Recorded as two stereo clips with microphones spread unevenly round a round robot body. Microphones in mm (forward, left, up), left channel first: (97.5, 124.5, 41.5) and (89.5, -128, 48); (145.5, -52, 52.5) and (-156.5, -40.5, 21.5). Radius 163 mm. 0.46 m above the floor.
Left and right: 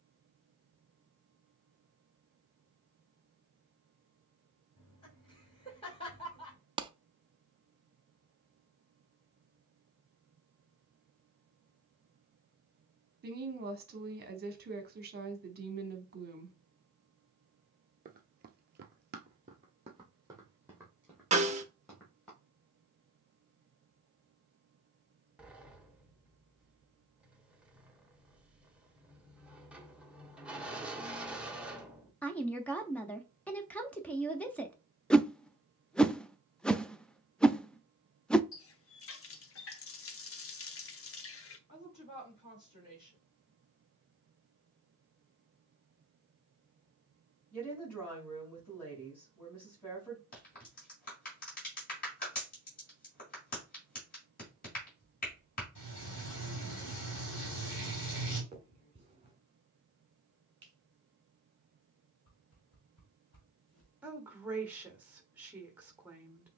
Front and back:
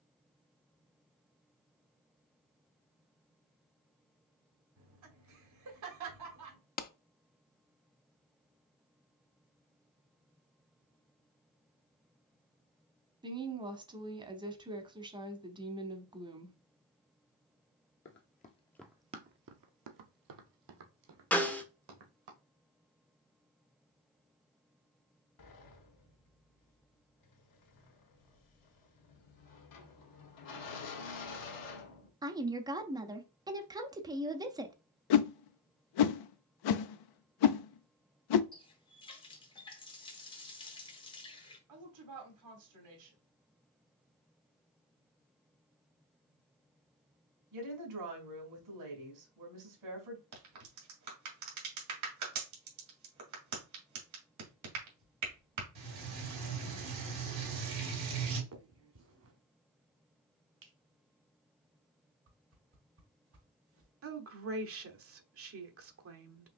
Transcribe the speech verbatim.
Singing lustily as if to exorcise the demon of gloom. I am your godmother, and have come to pay you a visit. I looked about in consternation. Yet in the drawing room with the ladies, where Missus Fairford... "Oh, gracious!" she exclaimed.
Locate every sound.
4.8 s laughter: 160° left, 2.5 m
6.8 s a clap: 35° right, 0.5 m
13.2 s a woman speaking: 120° right, 1.1 m
18.1 s running footsteps: 40° right, 0.7 m; by 22.3 s 175° left, 1.8 m
21.3 s a snare drum: 95° right, 0.8 m
25.4 s a sliding door: 5° right, 1.4 m
32.2 s a woman speaking: 155° left, 0.7 m
35.1 s a whoosh: straight ahead, 0.5 m
38.5 s a running tap: 75° left, 0.8 m
41.7 s a woman speaking: 155° left, 3 m
47.5 s a woman speaking: 175° left, 3 m
50.3 s a crack: 150° left, 2 m
55.8 s frying: 150° left, 3.5 m
58.5 s a finger snap: 160° right, 1.5 m
62.3 s a whoosh: 140° left, 2.5 m
64.0 s a woman speaking: 175° right, 1.0 m